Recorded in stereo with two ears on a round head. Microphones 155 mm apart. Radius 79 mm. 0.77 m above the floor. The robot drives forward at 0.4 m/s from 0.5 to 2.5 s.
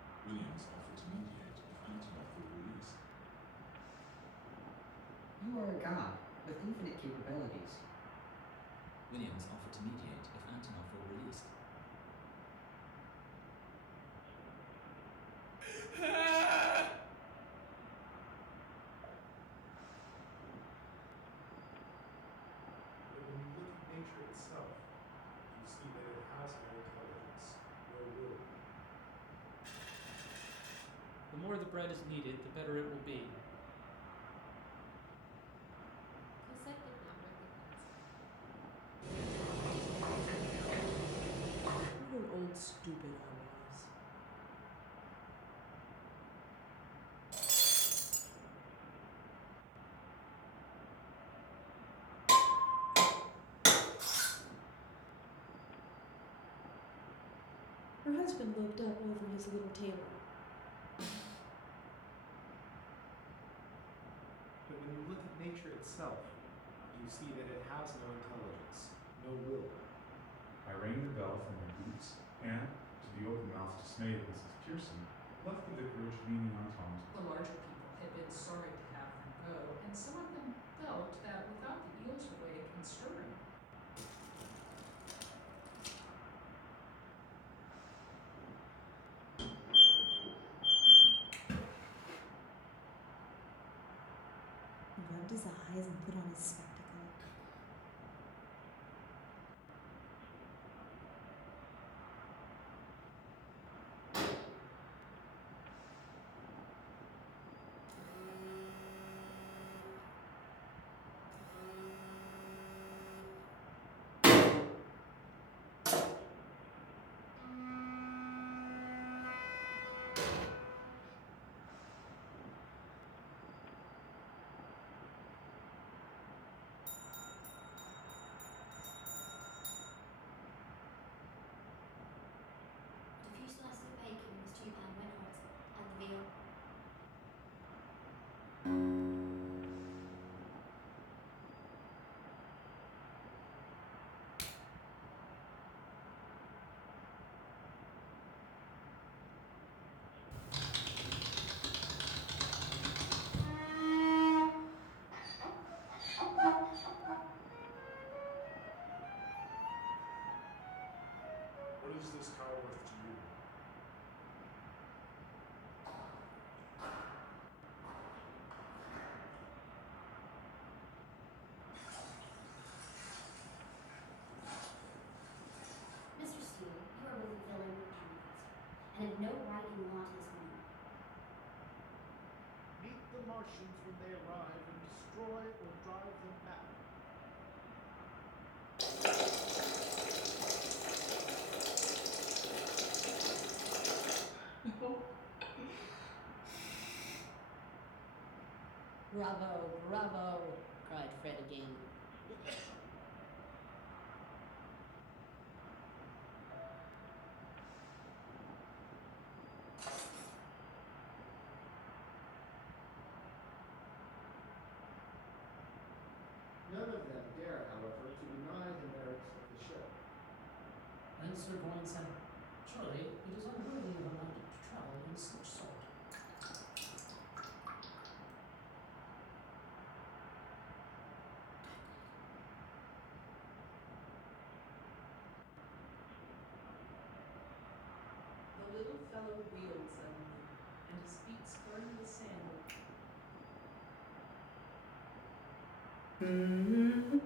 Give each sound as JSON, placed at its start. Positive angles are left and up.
{"t": 0.2, "sound": "a man speaking", "side_deg": -30, "distance_m": 1.0}
{"t": 5.4, "sound": "a man speaking", "side_deg": 15, "distance_m": 1.8}
{"t": 9.1, "sound": "a man speaking", "side_deg": 55, "distance_m": 0.7}
{"t": 15.6, "sound": "a gasp", "side_deg": -50, "distance_m": 0.5}
{"t": 19.0, "sound": "dishes clattering", "side_deg": -20, "distance_m": 2.0}
{"t": 23.1, "sound": "a man speaking", "side_deg": -25, "distance_m": 2.0}
{"t": 29.6, "sound": "a dropped coin", "side_deg": -50, "distance_m": 2.0}
{"t": 31.3, "sound": "a man speaking", "side_deg": -30, "distance_m": 0.6}
{"t": 36.4, "sound": "a woman speaking", "side_deg": 25, "distance_m": 0.9}
{"t": 39.0, "sound": "boiling", "side_deg": -25, "distance_m": 1.1}
{"t": 42.0, "sound": "a woman speaking", "side_deg": -15, "distance_m": 0.5}
{"t": 47.3, "sound": "breaking glass", "side_deg": -45, "distance_m": 0.7}
{"t": 52.3, "sound": "breaking glass", "side_deg": -45, "distance_m": 2.5}
{"t": 58.0, "sound": "a woman speaking", "side_deg": 40, "distance_m": 0.5}
{"t": 61.0, "sound": "a snare drum", "side_deg": -5, "distance_m": 1.0}
{"t": 64.7, "sound": "a man speaking", "side_deg": -5, "distance_m": 0.7}
{"t": 70.7, "sound": "a man speaking", "side_deg": -10, "distance_m": 1.9}
{"t": 77.1, "sound": "a woman speaking", "side_deg": -45, "distance_m": 2.5}
{"t": 84.0, "sound": "crumpling", "side_deg": 50, "distance_m": 0.6}
{"t": 89.4, "sound": "a fire alarm", "side_deg": 30, "distance_m": 1.8}
{"t": 91.3, "sound": "a splash", "side_deg": 40, "distance_m": 1.2}
{"t": 95.0, "sound": "a woman speaking", "side_deg": 35, "distance_m": 0.6}
{"t": 97.2, "sound": "whispering", "side_deg": 5, "distance_m": 1.2}
{"t": 104.1, "sound": "an explosion", "side_deg": -20, "distance_m": 1.2}
{"t": 107.9, "sound": "a phone buzzing", "side_deg": -55, "distance_m": 0.6}
{"t": 114.2, "sound": "a door slam", "side_deg": -10, "distance_m": 0.8}
{"t": 115.8, "sound": "a door slam", "side_deg": -20, "distance_m": 0.6}
{"t": 117.4, "sound": "a flute", "side_deg": 30, "distance_m": 1.0}
{"t": 120.2, "sound": "an explosion", "side_deg": -60, "distance_m": 0.5}
{"t": 126.9, "sound": "a bell", "side_deg": -25, "distance_m": 2.0}
{"t": 133.2, "sound": "a woman speaking", "side_deg": -40, "distance_m": 1.7}
{"t": 138.7, "sound": "a guitar", "side_deg": -45, "distance_m": 0.8}
{"t": 144.4, "sound": "a crack", "side_deg": 40, "distance_m": 1.6}
{"t": 150.3, "sound": "typing on a keyboard", "side_deg": -15, "distance_m": 0.8}
{"t": 153.4, "sound": "a shout", "side_deg": -25, "distance_m": 1.3}
{"t": 157.4, "sound": "a flute", "side_deg": 35, "distance_m": 1.3}
{"t": 161.8, "sound": "a man speaking", "side_deg": 15, "distance_m": 0.6}
{"t": 165.8, "sound": "footsteps", "side_deg": 20, "distance_m": 1.4}
{"t": 171.7, "sound": "a splash", "side_deg": 15, "distance_m": 1.7}
{"t": 176.2, "sound": "a woman speaking", "side_deg": -60, "distance_m": 2.5}
{"t": 182.8, "sound": "a man speaking", "side_deg": -5, "distance_m": 0.6}
{"t": 188.8, "sound": "boiling", "side_deg": 40, "distance_m": 0.9}
{"t": 194.3, "sound": "laughter", "side_deg": 45, "distance_m": 1.3}
{"t": 199.1, "sound": "a woman speaking", "side_deg": -35, "distance_m": 0.6}
{"t": 202.3, "sound": "a sneeze", "side_deg": -45, "distance_m": 0.7}
{"t": 206.5, "sound": "a piano", "side_deg": 40, "distance_m": 1.3}
{"t": 209.8, "sound": "a drawer", "side_deg": -30, "distance_m": 1.2}
{"t": 216.7, "sound": "a man speaking", "side_deg": -5, "distance_m": 1.5}
{"t": 221.2, "sound": "a man speaking", "side_deg": -20, "distance_m": 2.0}
{"t": 226.1, "sound": "dripping", "side_deg": -15, "distance_m": 0.9}
{"t": 231.6, "sound": "whispering", "side_deg": -20, "distance_m": 1.3}
{"t": 238.5, "sound": "a woman speaking", "side_deg": -40, "distance_m": 2.5}
{"t": 242.7, "sound": "a finger snap", "side_deg": -70, "distance_m": 1.3}
{"t": 246.2, "sound": "singing", "side_deg": 55, "distance_m": 0.6}